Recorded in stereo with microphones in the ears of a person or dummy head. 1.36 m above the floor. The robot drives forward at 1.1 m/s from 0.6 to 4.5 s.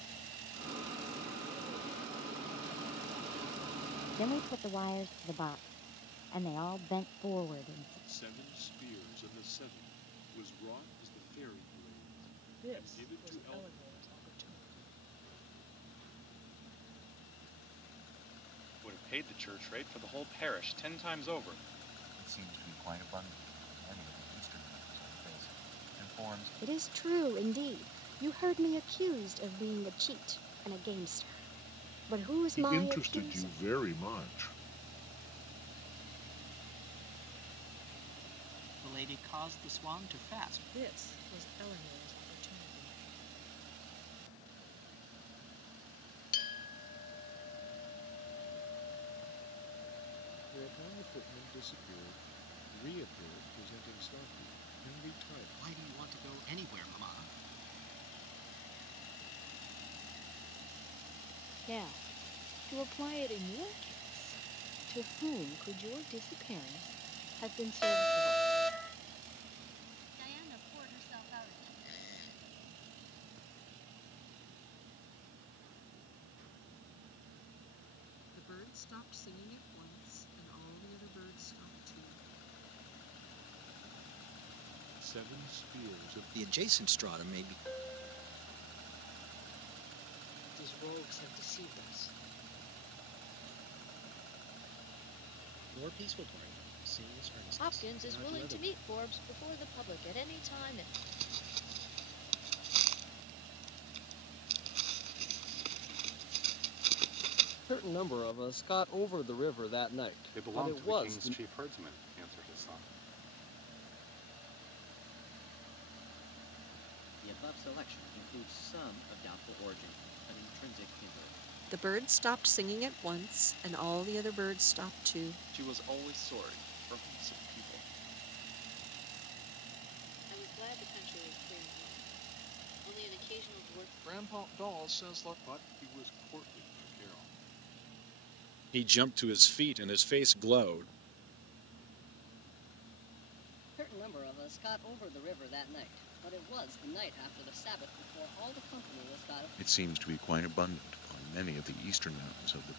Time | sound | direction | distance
4.2 | a woman speaking | 35° left (ahead or behind) | ?
8.1 | a man speaking | 75° left (ahead or behind) | ?
12.6 | a woman speaking | 15° right (ahead or behind) | ?
18.8 | a man speaking | 10° left (ahead or behind) | ?
22.2 | a man speaking | 15° right (ahead or behind) | ?
26.6 | a woman speaking | 20° right (ahead or behind) | ?
32.6 | a man speaking | 15° left (ahead or behind) | ?
38.8 | a man speaking | 10° right (ahead or behind) | ?
40.7 | a woman speaking | 60° right (ahead or behind) | ?
46.3 | a clink | 50° left (ahead or behind) | ?
50.5 | a man speaking | 60° left (ahead or behind) | ?
55.6 | a man speaking | 60° right (ahead or behind) | ?
61.7 | a woman speaking | 10° left (ahead or behind) | ?
67.8 | an alarm | 5° left (ahead or behind) | ?
70.2 | a woman speaking | 45° right (ahead or behind) | ?
71.8 | a squeak | 60° left (ahead or behind) | ?
78.3 | a woman speaking | 90° left | ?
85.0 | a man speaking | 80° right | ?
86.3 | a man speaking | 70° right (ahead or behind) | ?
87.7 | a piano | 10° left (ahead or behind) | ?
90.6 | a woman speaking | 55° left (ahead or behind) | ?
95.7 | a man speaking | 35° right (ahead or behind) | ?
97.6 | a woman speaking | 45° left (ahead or behind) | ?
100.9 | crumpling | 35° right (ahead or behind) | ?
107.7 | a man speaking | 25° left (ahead or behind) | ?
110.3 | a man speaking | 15° right (ahead or behind) | ?
117.2 | a man speaking | 85° left | ?
121.7 | a woman speaking | 10° right (ahead or behind) | ?
125.5 | a man speaking | 55° right (ahead or behind) | ?
130.3 | a woman speaking | 45° left (ahead or behind) | ?
134.1 | a woman speaking | centre (ahead or behind) | ?
135.4 | a man speaking | 10° left (ahead or behind) | ?
138.7 | a man speaking | 45° right (ahead or behind) | ?
143.8 | a man speaking | 45° left (ahead or behind) | ?
149.6 | a man speaking | 50° left (ahead or behind) | ?